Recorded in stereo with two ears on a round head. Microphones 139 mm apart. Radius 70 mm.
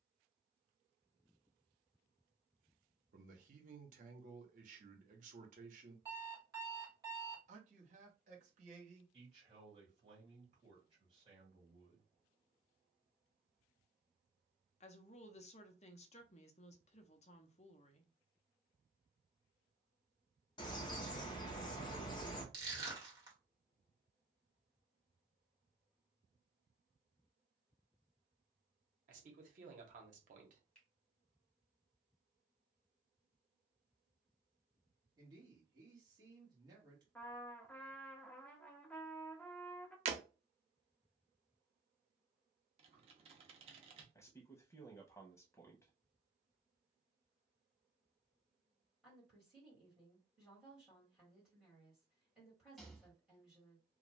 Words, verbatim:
From the Heaving Tangle issued exhortation, unto you half expiating, each held a flaming torch of sandalwood. As a rule, this sort of thing struck me as the most pitiful tomfoolery. I speak with feeling upon this point. Indeed, he seemed never to... I speak with feeling upon this point. On the preceding evening, Jean Valjean handed to Marius, in the presence of M.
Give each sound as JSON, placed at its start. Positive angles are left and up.
{"t": 3.1, "sound": "a man speaking", "side_deg": -55, "distance_m": 1.0}
{"t": 6.0, "sound": "an alarm clock", "side_deg": -25, "distance_m": 1.5}
{"t": 7.5, "sound": "a man speaking", "side_deg": -50, "distance_m": 1.3}
{"t": 9.1, "sound": "a man speaking", "side_deg": -35, "distance_m": 1.7}
{"t": 14.8, "sound": "a woman speaking", "side_deg": 45, "distance_m": 0.6}
{"t": 20.6, "sound": "a bird", "side_deg": 30, "distance_m": 1.0}
{"t": 22.5, "sound": "crushing", "side_deg": -25, "distance_m": 1.4}
{"t": 29.1, "sound": "a man speaking", "side_deg": -55, "distance_m": 1.1}
{"t": 30.8, "sound": "a finger snap", "side_deg": 5, "distance_m": 1.7}
{"t": 35.2, "sound": "a man speaking", "side_deg": -25, "distance_m": 1.3}
{"t": 37.1, "sound": "a trumpet", "side_deg": 10, "distance_m": 0.7}
{"t": 40.0, "sound": "breaking glass", "side_deg": -45, "distance_m": 0.8}
{"t": 42.8, "sound": "typing on a keyboard", "side_deg": -35, "distance_m": 0.7}
{"t": 44.1, "sound": "a man speaking", "side_deg": 20, "distance_m": 0.6}
{"t": 49.0, "sound": "a woman speaking", "side_deg": 0, "distance_m": 1.6}
{"t": 52.8, "sound": "a rattle", "side_deg": 0, "distance_m": 0.9}